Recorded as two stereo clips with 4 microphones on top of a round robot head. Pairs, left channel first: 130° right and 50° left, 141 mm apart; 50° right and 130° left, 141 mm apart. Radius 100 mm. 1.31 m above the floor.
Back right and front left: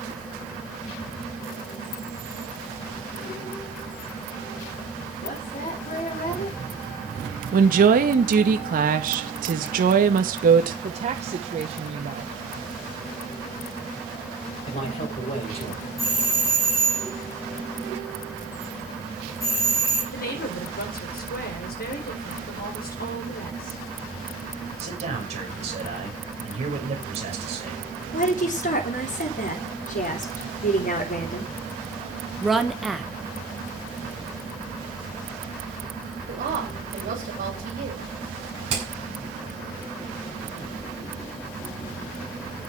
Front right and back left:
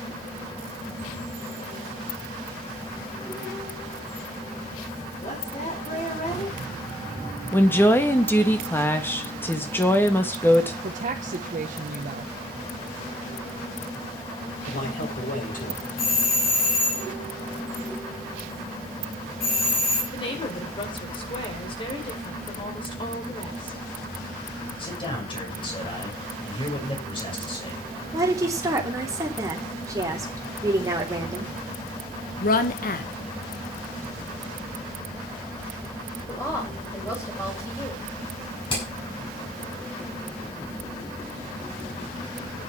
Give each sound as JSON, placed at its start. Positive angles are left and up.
{"t": 5.2, "sound": "a woman speaking", "azimuth_deg": -95, "distance_m": 4.5}
{"t": 7.5, "sound": "a woman speaking", "azimuth_deg": 25, "distance_m": 1.7}
{"t": 10.8, "sound": "a woman speaking", "azimuth_deg": 90, "distance_m": 1.2}
{"t": 14.7, "sound": "a man speaking", "azimuth_deg": -80, "distance_m": 6.5}
{"t": 16.0, "sound": "a doorbell", "azimuth_deg": -60, "distance_m": 4.5}
{"t": 20.1, "sound": "a woman speaking", "azimuth_deg": -105, "distance_m": 4.5}
{"t": 24.8, "sound": "a man speaking", "azimuth_deg": 5, "distance_m": 6.0}
{"t": 28.1, "sound": "a woman speaking", "azimuth_deg": -165, "distance_m": 3.0}
{"t": 32.4, "sound": "a woman speaking", "azimuth_deg": -40, "distance_m": 1.8}
{"t": 36.3, "sound": "a woman speaking", "azimuth_deg": 20, "distance_m": 8.0}
{"t": 38.7, "sound": "hammering", "azimuth_deg": 5, "distance_m": 8.5}